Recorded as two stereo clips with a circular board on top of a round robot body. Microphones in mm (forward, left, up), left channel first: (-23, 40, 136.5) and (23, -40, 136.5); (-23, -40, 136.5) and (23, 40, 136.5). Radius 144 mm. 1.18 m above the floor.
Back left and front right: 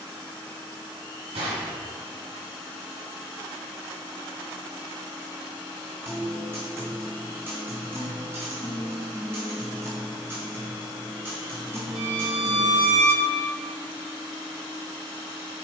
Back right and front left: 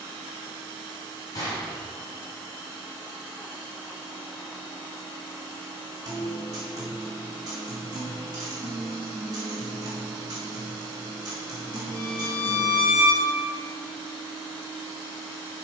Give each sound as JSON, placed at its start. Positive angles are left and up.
{"t": 1.4, "sound": "a gunshot", "azimuth_deg": -65, "distance_m": 2.5}
{"t": 6.0, "sound": "a guitar", "azimuth_deg": 10, "distance_m": 2.0}
{"t": 11.9, "sound": "a violin", "azimuth_deg": -40, "distance_m": 2.0}